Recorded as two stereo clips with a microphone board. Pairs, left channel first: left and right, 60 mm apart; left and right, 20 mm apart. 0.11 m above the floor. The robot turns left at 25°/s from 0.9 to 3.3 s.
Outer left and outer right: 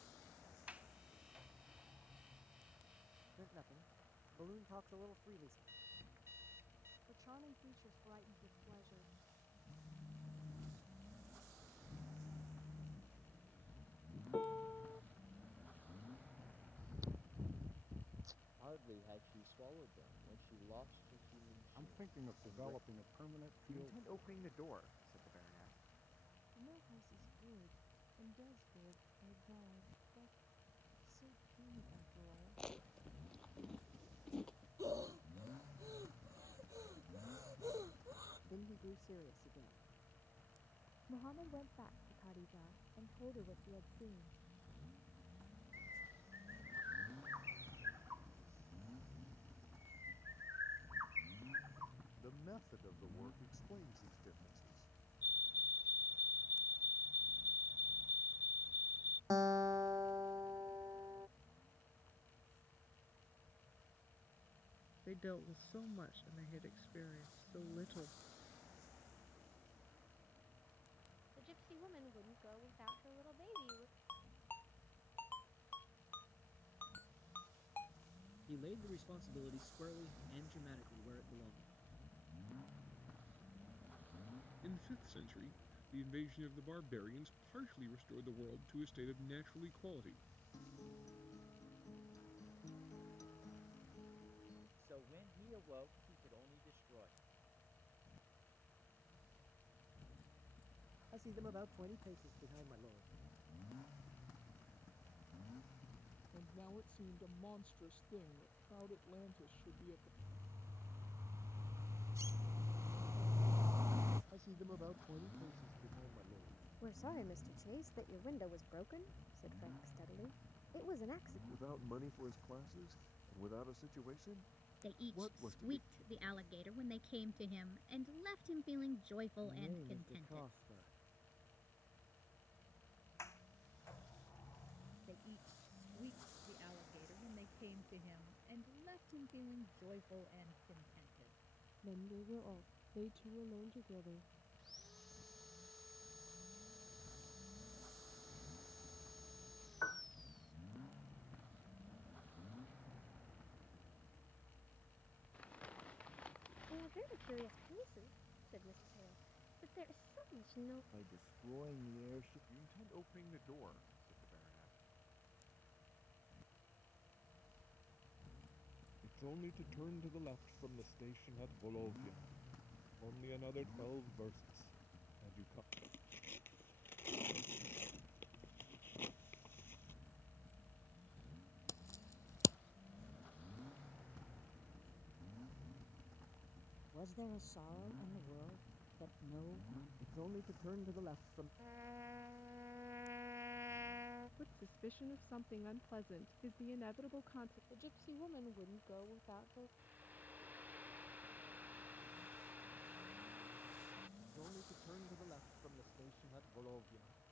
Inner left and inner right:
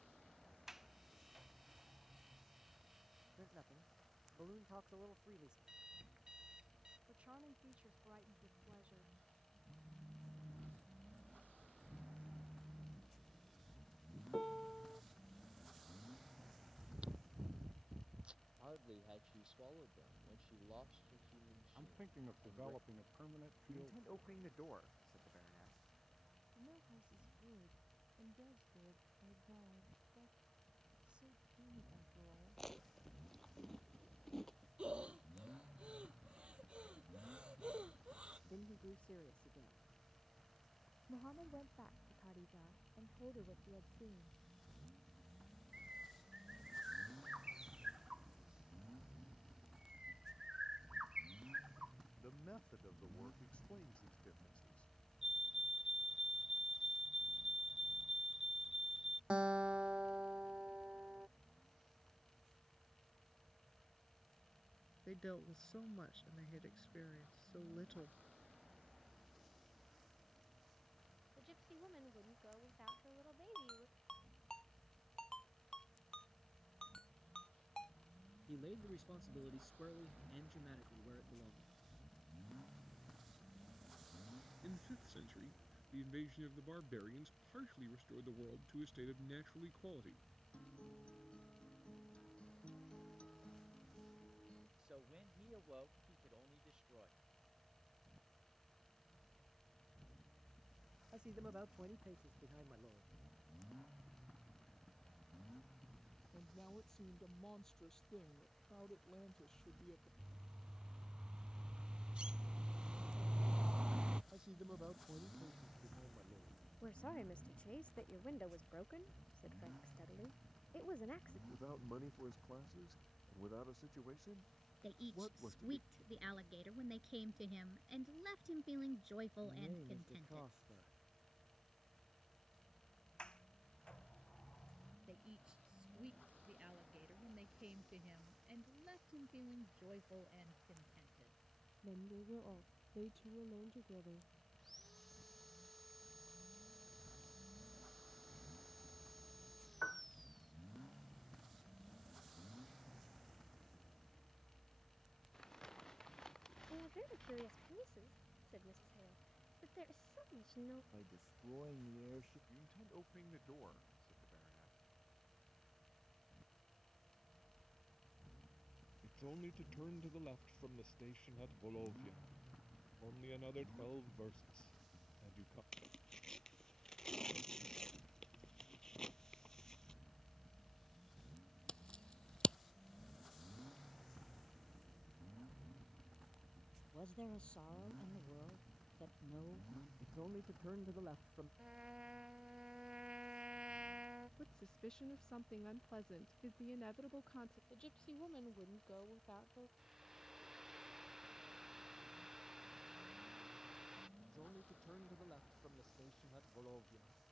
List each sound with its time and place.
0.7 s a sliding door: 20° right (ahead or behind); by 2.9 s 30° left (ahead or behind)
3.4 s a man speaking: 50° right (ahead or behind)
5.7 s an alarm clock: 45° right (ahead or behind)
7.1 s a woman speaking: 80° right
9.7 s a phone buzzing: 30° left (ahead or behind)
14.3 s a piano: 25° left (ahead or behind)
16.8 s chewing: 65° right (ahead or behind)
18.6 s a man speaking: 45° right (ahead or behind)
21.8 s a man speaking: 55° right (ahead or behind)
23.7 s a man speaking: 20° left (ahead or behind)
26.6 s a woman speaking: 65° right (ahead or behind)
32.6 s chewing: 15° left (ahead or behind)
34.8 s breathing: 70° right (ahead or behind)
38.5 s a woman speaking: 75° left (ahead or behind)
41.1 s a woman speaking: 35° left (ahead or behind)
45.7 s a bird: 50° right (ahead or behind)
52.2 s a man speaking: 75° left (ahead or behind)
55.2 s a fire alarm: 35° right (ahead or behind)
59.3 s a guitar: 70° right (ahead or behind)
65.1 s a woman speaking: 30° left (ahead or behind)
71.4 s a woman speaking: 10° right (ahead or behind)
72.9 s a ringtone: 35° left (ahead or behind)
78.5 s a man speaking: centre (ahead or behind)
84.6 s a man speaking: 10° right (ahead or behind)
90.5 s a guitar: 70° left (ahead or behind)
94.8 s a man speaking: 40° right (ahead or behind)
101.1 s a man speaking: 65° right (ahead or behind)
106.3 s a woman speaking: 20° left (ahead or behind)
110.2 s a bird: 55° right (ahead or behind)
114.3 s a man speaking: 55° right (ahead or behind)
116.8 s a woman speaking: 75° left (ahead or behind)
121.5 s a man speaking: centre (ahead or behind)
124.8 s a woman speaking: 15° right (ahead or behind)
129.4 s a man speaking: 35° right (ahead or behind)
133.2 s a sliding door: 55° left (ahead or behind)
135.1 s a woman speaking: 50° right (ahead or behind)
141.8 s a woman speaking: 10° right (ahead or behind)
144.6 s sawing: 5° left (ahead or behind)
149.8 s a piano: 50° left (ahead or behind)
155.3 s crumpling: 20° left (ahead or behind)
156.7 s a woman speaking: 20° left (ahead or behind)
160.9 s a man speaking: 15° right (ahead or behind)
162.5 s a man speaking: 35° left (ahead or behind)
169.0 s a man speaking: 50° left (ahead or behind)
175.7 s tearing paper: 40° left (ahead or behind)
181.7 s scissors: 60° left (ahead or behind)
186.9 s a woman speaking: 65° left (ahead or behind)
190.0 s a man speaking: 70° right (ahead or behind)
191.6 s a trumpet: 50° right (ahead or behind)
194.4 s a woman speaking: 30° left (ahead or behind)
197.7 s a woman speaking: 55° left (ahead or behind)
199.8 s a hair dryer: 30° right (ahead or behind)
204.2 s a man speaking: 30° left (ahead or behind)